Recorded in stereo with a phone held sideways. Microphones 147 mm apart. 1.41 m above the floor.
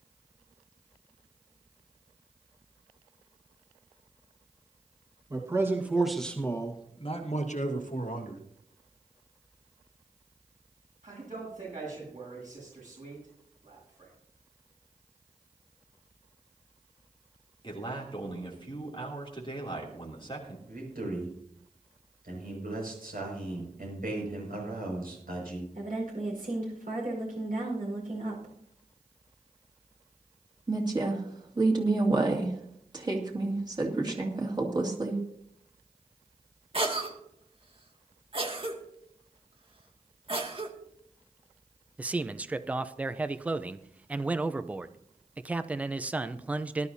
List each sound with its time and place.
5.3 s a man speaking: 25° right (ahead or behind), 1.7 m; by 8.4 s 75° left (ahead or behind), 2 m
11.0 s a man speaking: 60° right (ahead or behind), 10 m
17.6 s a man speaking: 35° left (ahead or behind), 3 m
20.7 s a man speaking: 85° right, 6 m
25.8 s a woman speaking: 70° right (ahead or behind), 4.5 m
30.7 s a woman speaking: 30° right (ahead or behind), 2.5 m
36.7 s a cough: 40° right (ahead or behind), 2 m
42.0 s a man speaking: 10° right (ahead or behind), 0.6 m